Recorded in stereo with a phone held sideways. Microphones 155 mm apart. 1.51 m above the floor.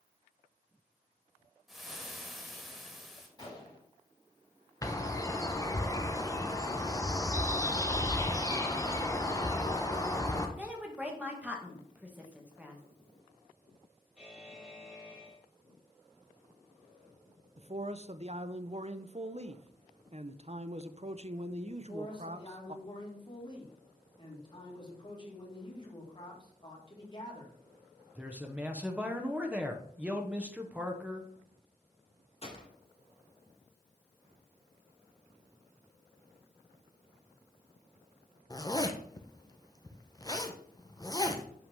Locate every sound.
1.7 s frying: centre (ahead or behind), 1.8 m
3.4 s a gunshot: 25° left (ahead or behind), 2.5 m
4.8 s a bird: 20° left (ahead or behind), 0.9 m
10.6 s a woman speaking: 10° right (ahead or behind), 1.7 m
14.2 s a buzzer: 5° right (ahead or behind), 2.5 m
17.6 s a man speaking: 45° right (ahead or behind), 0.5 m
21.8 s a man speaking: 30° left (ahead or behind), 2.5 m
28.1 s a man speaking: 10° right (ahead or behind), 0.9 m
32.4 s a gunshot: 40° left (ahead or behind), 1.7 m
38.5 s a zipper: 25° left (ahead or behind), 0.9 m